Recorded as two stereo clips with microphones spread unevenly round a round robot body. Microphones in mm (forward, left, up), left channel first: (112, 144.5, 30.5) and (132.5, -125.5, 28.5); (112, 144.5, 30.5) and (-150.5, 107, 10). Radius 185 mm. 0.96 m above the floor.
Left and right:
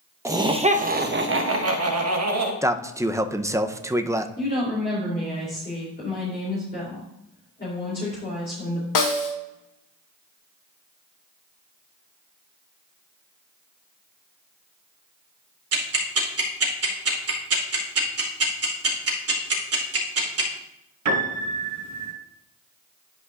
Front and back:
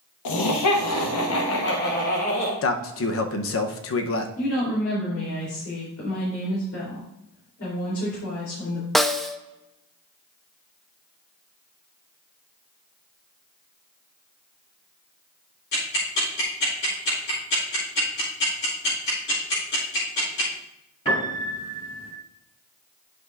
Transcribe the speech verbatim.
Stopped to help himself to a glass. You don't remember me, I see, but my name is Belle. And once or twice when the...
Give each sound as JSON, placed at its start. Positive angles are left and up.
{"t": 0.2, "sound": "laughter", "azimuth_deg": -5, "distance_m": 1.1}
{"t": 2.6, "sound": "a man speaking", "azimuth_deg": -10, "distance_m": 0.7}
{"t": 4.4, "sound": "a woman speaking", "azimuth_deg": 40, "distance_m": 3.0}
{"t": 8.9, "sound": "a snare drum", "azimuth_deg": 100, "distance_m": 0.8}
{"t": 15.7, "sound": "ticking", "azimuth_deg": -55, "distance_m": 2.5}
{"t": 21.1, "sound": "a piano", "azimuth_deg": -70, "distance_m": 4.0}